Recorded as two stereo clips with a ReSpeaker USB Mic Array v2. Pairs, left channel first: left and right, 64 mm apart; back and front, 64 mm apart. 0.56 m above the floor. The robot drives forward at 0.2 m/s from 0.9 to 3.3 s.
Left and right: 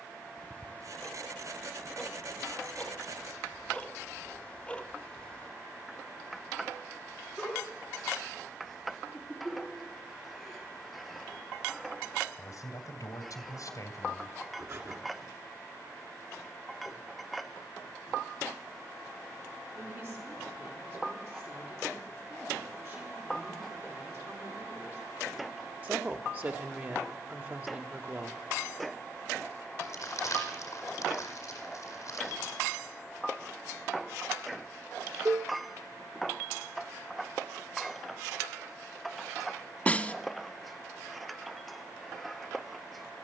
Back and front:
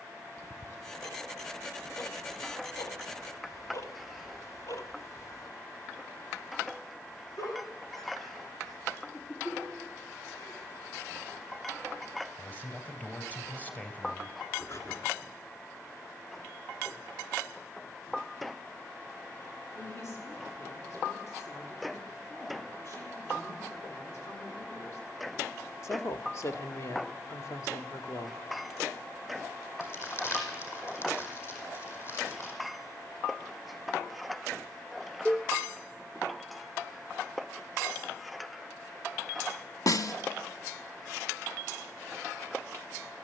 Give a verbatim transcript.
Listen at the door to his spank room. When he spoke to her, it was only to say that she had many complaints on her neighbors. Several, said Henriette, confronting her bill.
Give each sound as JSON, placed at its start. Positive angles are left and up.
{"t": 0.4, "sound": "ticking", "azimuth_deg": 155, "distance_m": 1.1}
{"t": 7.4, "sound": "a giggle", "azimuth_deg": -175, "distance_m": 6.5}
{"t": 12.4, "sound": "a man speaking", "azimuth_deg": 115, "distance_m": 2.5}
{"t": 14.6, "sound": "breathing", "azimuth_deg": -135, "distance_m": 2.5}
{"t": 19.8, "sound": "a woman speaking", "azimuth_deg": -135, "distance_m": 6.5}
{"t": 25.8, "sound": "a woman speaking", "azimuth_deg": -150, "distance_m": 1.5}
{"t": 29.8, "sound": "crumpling", "azimuth_deg": 130, "distance_m": 5.0}
{"t": 35.2, "sound": "a cowbell", "azimuth_deg": -115, "distance_m": 0.6}
{"t": 39.9, "sound": "a snare drum", "azimuth_deg": 160, "distance_m": 1.0}